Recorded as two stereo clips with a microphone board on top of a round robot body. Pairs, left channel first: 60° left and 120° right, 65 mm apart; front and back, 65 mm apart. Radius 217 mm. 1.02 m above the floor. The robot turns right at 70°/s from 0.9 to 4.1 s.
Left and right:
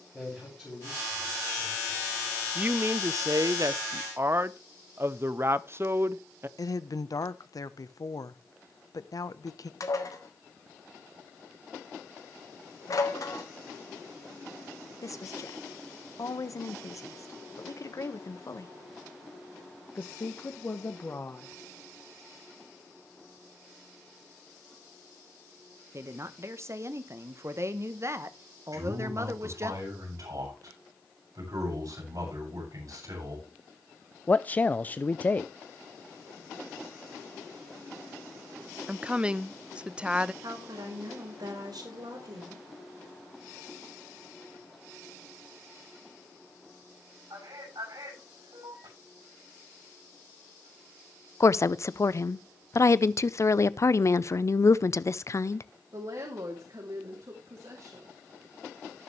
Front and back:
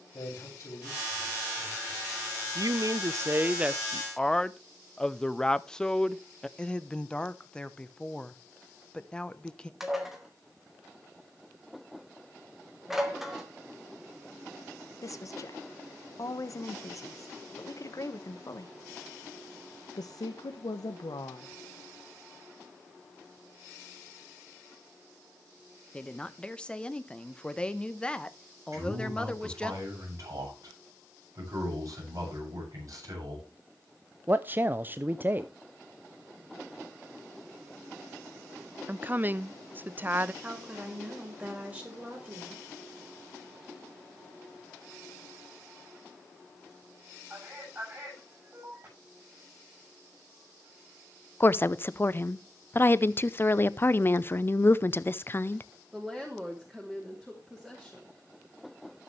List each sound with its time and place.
0.1 s a man speaking: 20° right, 5.5 m; by 2.2 s 65° left, 5.5 m
2.5 s a man speaking: 175° left, 0.9 m; by 6.5 s 80° right, 0.9 m
6.6 s a woman speaking: 75° left, 1.2 m
9.8 s dishes clattering: 95° left, 1.5 m
15.0 s a woman speaking: 30° left, 1.6 m
19.9 s a woman speaking: straight ahead, 1.2 m
25.9 s a woman speaking: 75° right, 1.1 m
28.7 s a man speaking: 145° right, 7.5 m
34.3 s a man speaking: 125° left, 0.6 m
38.9 s a woman speaking: 175° right, 0.7 m
40.4 s a woman speaking: 115° right, 5 m
47.3 s a man speaking: 120° right, 9 m
51.4 s a woman speaking: 45° left, 0.9 m
55.9 s a woman speaking: 100° right, 3 m